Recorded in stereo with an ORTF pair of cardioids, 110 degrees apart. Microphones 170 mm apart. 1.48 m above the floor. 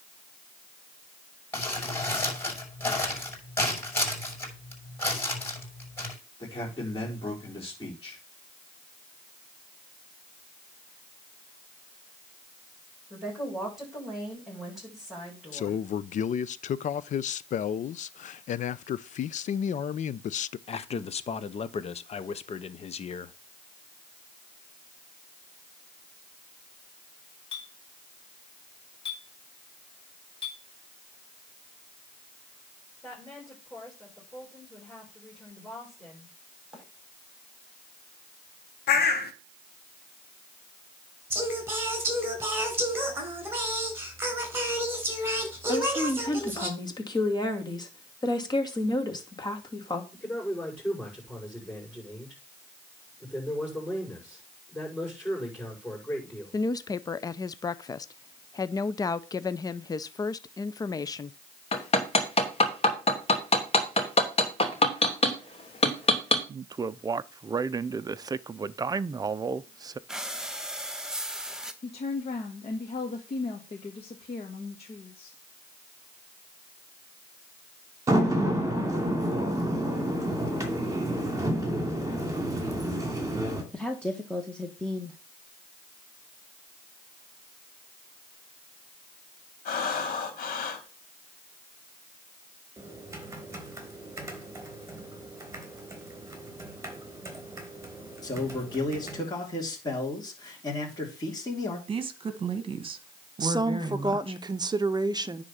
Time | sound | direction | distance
1.5 | crumpling | 10° left | 7 m
6.4 | a man speaking | 20° left | 4.5 m
13.1 | a woman speaking | straight ahead | 6 m
15.5 | a man speaking | 50° left | 0.5 m
20.7 | a man speaking | 40° left | 1.0 m
27.5 | a clink | 30° left | 4 m
33.0 | a woman speaking | 5° left | 5.5 m
36.7 | a bird | 5° right | 5.5 m
38.9 | a bird | 70° left | 0.9 m
41.3 | singing | 15° right | 3.5 m
45.7 | a woman speaking | 25° left | 2.5 m
50.1 | a man speaking | 10° left | 6.5 m
56.5 | a woman speaking | 25° left | 0.5 m
61.7 | hammering | 40° left | 3 m
66.5 | a man speaking | 25° right | 0.6 m
70.1 | breathing | 5° right | 1.2 m
71.8 | a woman speaking | 35° left | 1.9 m
78.1 | a door slam | 20° right | 2.5 m
83.7 | a woman speaking | 5° left | 1.5 m
89.7 | breathing | 55° left | 3 m
92.8 | typing on a keyboard | 20° right | 3.5 m
98.2 | a man speaking | 25° left | 3 m
101.9 | a woman speaking | 30° right | 1.5 m
103.4 | a woman speaking | 25° right | 0.8 m